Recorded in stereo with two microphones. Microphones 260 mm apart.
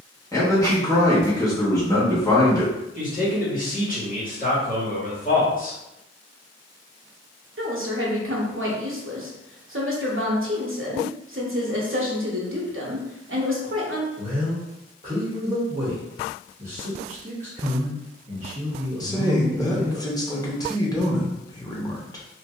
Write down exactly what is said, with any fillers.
And then she cried because there was none to find him. He's taken to beseeching me at Stockholm over the falls. Palliser had become quite useless, so Mister Bonteen said, since his accession to the dukedom, and was quite un- Well, clear the way. The soapstick's coming, and she'll be- Say, that fits like a tea, don't it? He remarked.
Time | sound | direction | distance
0.3 | a man speaking | 15° left (ahead or behind) | 1.2 m
3.0 | a man speaking | 30° left (ahead or behind) | 1.5 m
7.6 | a woman speaking | 50° right (ahead or behind) | 0.8 m
14.2 | a man speaking | 30° right (ahead or behind) | 0.9 m
19.0 | a man speaking | 15° left (ahead or behind) | 0.7 m